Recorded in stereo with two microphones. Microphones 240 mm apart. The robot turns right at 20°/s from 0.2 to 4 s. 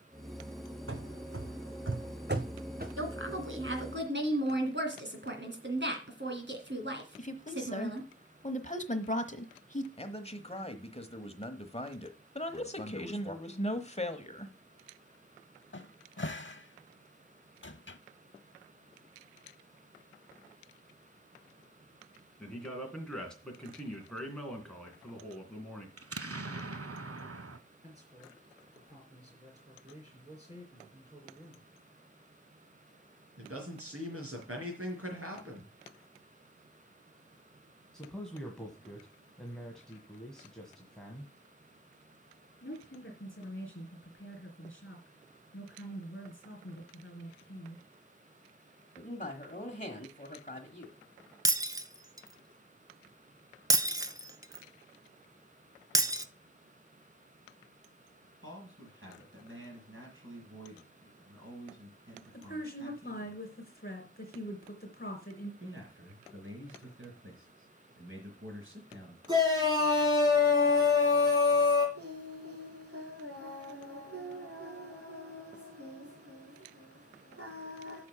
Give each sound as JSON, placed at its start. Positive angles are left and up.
{"t": 0.9, "sound": "running footsteps", "side_deg": -65, "distance_m": 1.1}
{"t": 3.0, "sound": "a woman speaking", "side_deg": -65, "distance_m": 2.0}
{"t": 7.2, "sound": "a woman speaking", "side_deg": 30, "distance_m": 1.1}
{"t": 10.0, "sound": "a man speaking", "side_deg": 25, "distance_m": 1.0}
{"t": 12.3, "sound": "a woman speaking", "side_deg": 30, "distance_m": 1.0}
{"t": 15.7, "sound": "a cupboard door", "side_deg": 55, "distance_m": 0.6}
{"t": 22.4, "sound": "a man speaking", "side_deg": 5, "distance_m": 2.5}
{"t": 26.0, "sound": "an explosion", "side_deg": -75, "distance_m": 0.6}
{"t": 27.8, "sound": "a man speaking", "side_deg": -15, "distance_m": 5.0}
{"t": 33.4, "sound": "a man speaking", "side_deg": -75, "distance_m": 4.0}
{"t": 37.9, "sound": "a man speaking", "side_deg": 0, "distance_m": 1.5}
{"t": 42.6, "sound": "a woman speaking", "side_deg": 50, "distance_m": 3.0}
{"t": 49.0, "sound": "a man speaking", "side_deg": 35, "distance_m": 1.1}
{"t": 51.5, "sound": "breaking glass", "side_deg": -15, "distance_m": 0.5}
{"t": 58.4, "sound": "a man speaking", "side_deg": -60, "distance_m": 5.0}
{"t": 62.3, "sound": "a woman speaking", "side_deg": 40, "distance_m": 3.0}
{"t": 65.6, "sound": "a man speaking", "side_deg": -60, "distance_m": 5.0}
{"t": 69.3, "sound": "a shout", "side_deg": -20, "distance_m": 2.5}
{"t": 72.0, "sound": "singing", "side_deg": -75, "distance_m": 4.0}